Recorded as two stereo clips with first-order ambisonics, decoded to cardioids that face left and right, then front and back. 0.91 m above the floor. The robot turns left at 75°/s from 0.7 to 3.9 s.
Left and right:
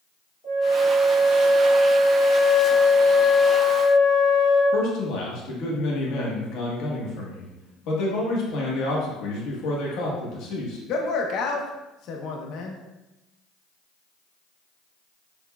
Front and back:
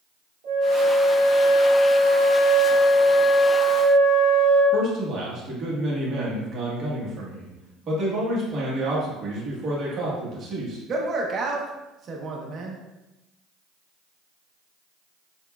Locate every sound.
0.4 s a flute: 165° right, 1.5 m; by 4.6 s 45° right, 1.5 m
4.7 s a man speaking: 120° left, 1.0 m
10.9 s a man speaking: 125° left, 0.6 m